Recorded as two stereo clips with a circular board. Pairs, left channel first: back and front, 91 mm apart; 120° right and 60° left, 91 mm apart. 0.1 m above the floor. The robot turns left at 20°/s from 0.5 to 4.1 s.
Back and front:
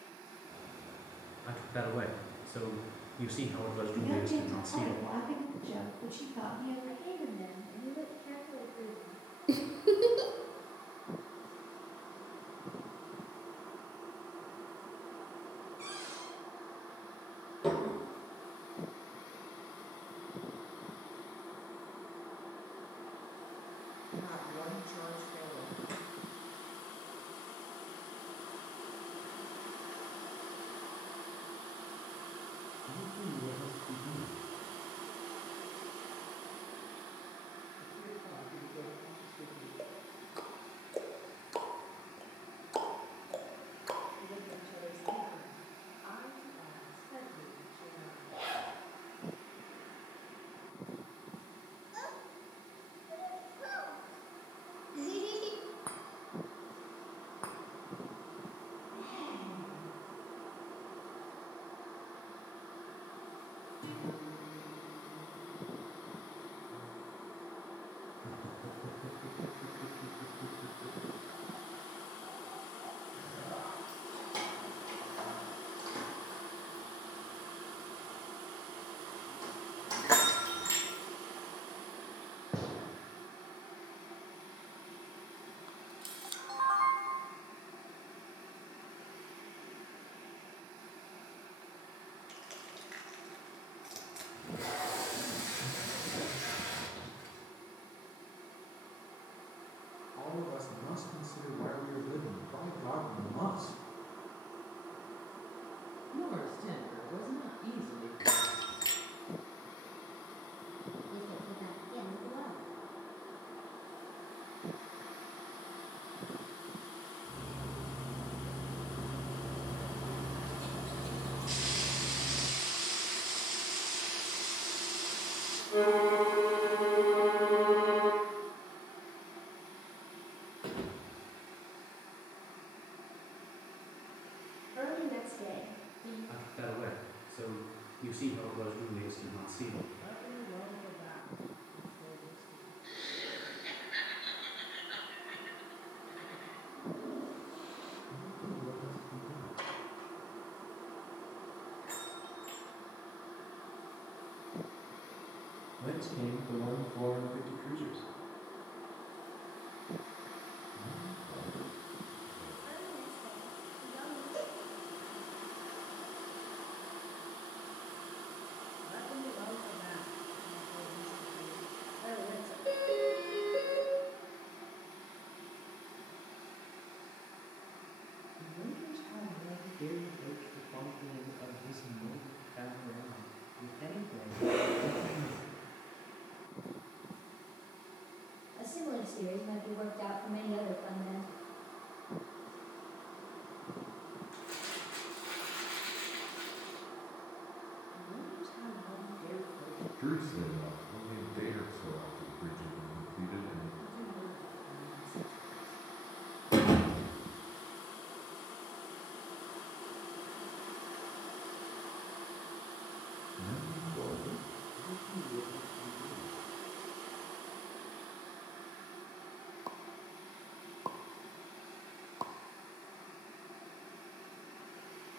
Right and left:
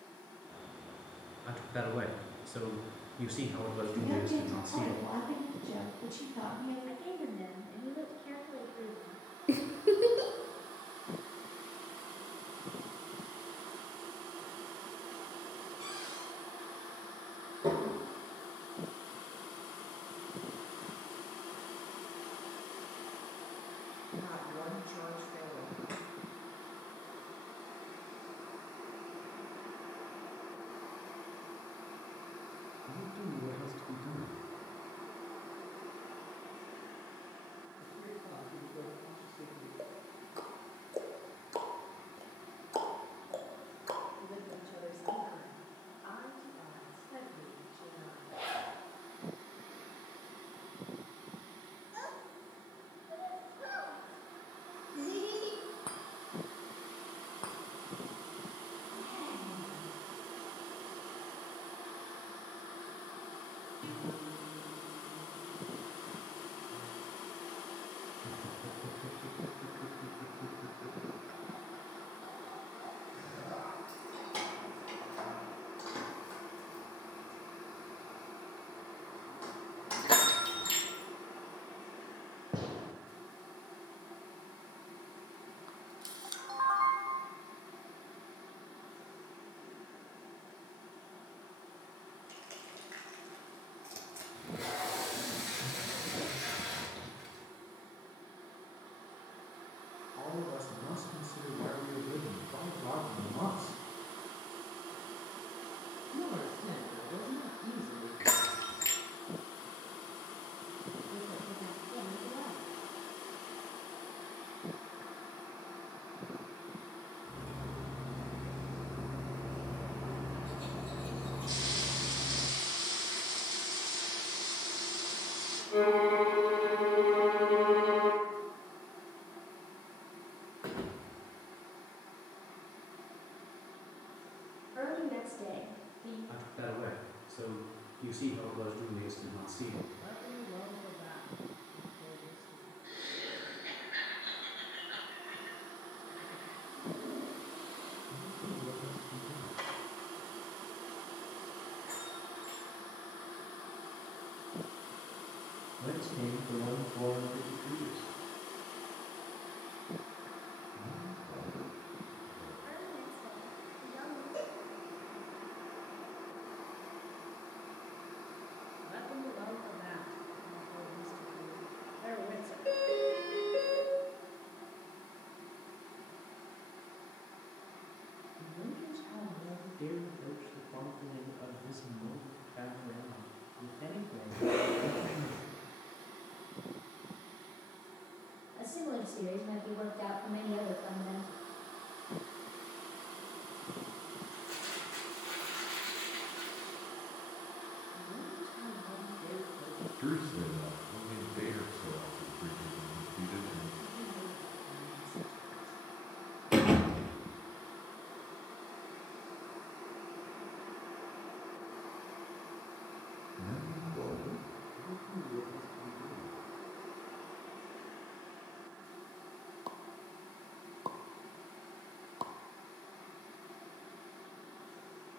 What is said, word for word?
I took that away. So you see how it was Julius did not see it. Laughing at the joke, but she thought he had hated them, and he looked carefully through them. Not one charge failed. All of us must consider why we are living. By God, we must. Miller's temper was not easily. Early next day, we... I took that away. So you see how it was Julius did not see it. Let's name the one four hundred fifty creatures. Dare approach the functioning of this noble panorama with anything. A similar series might be worked out from any other fundamental. Bruce said that only a day or so after the creatures were defeated and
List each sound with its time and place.
1.4 s a man speaking: 165° left, 1.3 m; by 5.0 s 110° left, 1.3 m
4.0 s a woman speaking: 65° right, 2.5 m
6.9 s a woman speaking: 170° left, 1.4 m
9.5 s a giggle: 10° left, 0.8 m
15.8 s a cupboard door: 45° left, 2 m
17.6 s dishes clattering: 95° left, 1.7 m
24.2 s a woman speaking: 150° right, 1.3 m
25.9 s chopping: 50° right, 3 m
32.9 s a man speaking: 20° right, 1.3 m
37.8 s a man speaking: 85° right, 1.8 m
39.8 s ticking: 90° left, 0.7 m
44.2 s a woman speaking: 75° right, 3.5 m
48.3 s a zipper: 55° right, 3.5 m
51.9 s a child speaking: 60° left, 1.1 m
55.9 s a chime: 110° right, 1.0 m
58.8 s a gasp: 115° left, 1.9 m
63.8 s a guitar: 135° left, 1.9 m
68.2 s laughter: straight behind, 1.4 m
73.9 s keys jangling: 45° right, 2.5 m
80.0 s a bell: 120° right, 1.1 m
82.5 s a gunshot: 95° left, 1.5 m
85.7 s a camera shutter: 20° left, 0.7 m
92.3 s crushing: 80° left, 1.5 m
94.3 s tape being pulled: 150° left, 2.0 m
100.2 s a man speaking: 165° right, 1.7 m
106.1 s a woman speaking: 60° left, 1.4 m
108.2 s a bell: 160° right, 0.7 m
111.1 s a woman speaking: 145° right, 1.6 m
117.2 s cutlery clinking: 50° right, 3.5 m
121.5 s frying: 85° left, 2 m
125.7 s a violin: 135° right, 1.6 m
130.6 s a thud: 5° left, 1.2 m
134.8 s a woman speaking: 25° right, 3.5 m
136.3 s a man speaking: 55° left, 2.0 m
139.9 s a woman speaking: 150° right, 1.5 m
142.8 s laughter: 105° left, 1.8 m
146.7 s a toilet flushing: 80° left, 1.7 m
148.1 s a man speaking: 130° left, 1.9 m
149.6 s dishes clattering: 155° left, 2.5 m
151.8 s a bell: 115° left, 2.5 m
155.8 s a man speaking: 95° right, 3 m
160.8 s a man speaking: 170° left, 3 m
162.7 s a woman speaking: 5° left, 1.6 m
164.3 s a cowbell: 55° right, 3.5 m
168.8 s a woman speaking: 30° right, 1.4 m
172.7 s a doorbell: 50° right, 3 m
178.4 s a woman speaking: 75° right, 2 m
184.3 s a cough: 80° right, 3 m
188.6 s a woman speaking: 55° right, 3.5 m
194.3 s crumpling: 65° right, 3 m
197.9 s a woman speaking: 85° right, 1.7 m
200.0 s a man speaking: 10° right, 1.4 m
203.8 s a woman speaking: 25° right, 3 m
206.5 s a thud: 145° left, 1.0 m
213.4 s a man speaking: 95° right, 1.4 m
214.8 s a man speaking: 60° right, 3.5 m
219.7 s a pop: 45° left, 0.6 m